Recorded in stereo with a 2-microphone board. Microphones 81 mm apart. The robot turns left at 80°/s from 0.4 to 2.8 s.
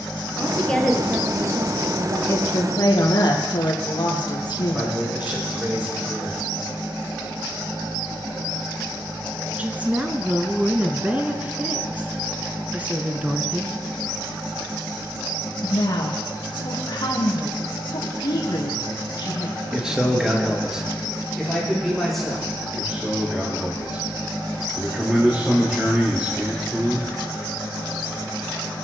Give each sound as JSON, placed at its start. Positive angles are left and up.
{"t": 0.4, "sound": "a woman speaking", "azimuth_deg": 40, "distance_m": 2.0}
{"t": 2.3, "sound": "a woman speaking", "azimuth_deg": 145, "distance_m": 3.0}
{"t": 4.7, "sound": "a man speaking", "side_deg": -20, "distance_m": 7.5}
{"t": 9.5, "sound": "a woman speaking", "side_deg": -20, "distance_m": 1.1}
{"t": 15.6, "sound": "a woman speaking", "side_deg": 70, "distance_m": 3.0}
{"t": 19.7, "sound": "a man speaking", "side_deg": -10, "distance_m": 2.0}
{"t": 21.4, "sound": "a man speaking", "side_deg": 0, "distance_m": 6.0}
{"t": 22.7, "sound": "a man speaking", "side_deg": -15, "distance_m": 5.0}